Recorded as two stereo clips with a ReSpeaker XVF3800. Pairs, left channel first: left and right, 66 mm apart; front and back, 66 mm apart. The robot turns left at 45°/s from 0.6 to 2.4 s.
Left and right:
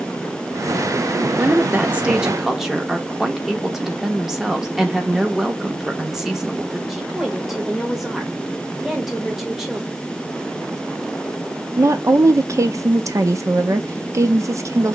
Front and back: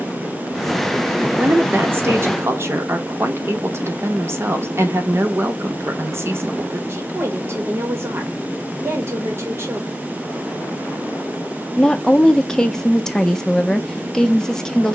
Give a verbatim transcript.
Women at that stage in culture are quite able to defend themselves and have no welcome for unseasonable visitors. She pointed to the Noah's Ark, then to her two children. Not only the cakes and the tidies, however, gave Missus Kendall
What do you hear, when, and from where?
1.4 s a woman speaking: 125° right, 1.0 m; by 6.8 s 170° right, 1.0 m
6.9 s a woman speaking: 175° right, 1.2 m
11.8 s a woman speaking: 80° right, 0.6 m